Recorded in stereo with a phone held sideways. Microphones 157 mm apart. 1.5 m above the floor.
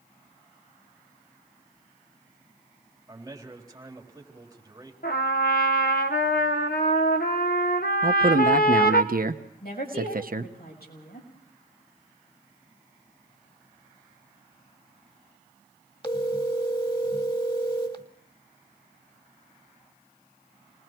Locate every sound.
3.1 s a man speaking: 20° right (ahead or behind), 4 m
5.0 s a trumpet: 75° left (ahead or behind), 1.2 m
8.0 s a man speaking: 65° right (ahead or behind), 1.1 m
9.6 s a woman speaking: 85° left, 7 m
16.0 s a phone ringing: 35° left (ahead or behind), 1.8 m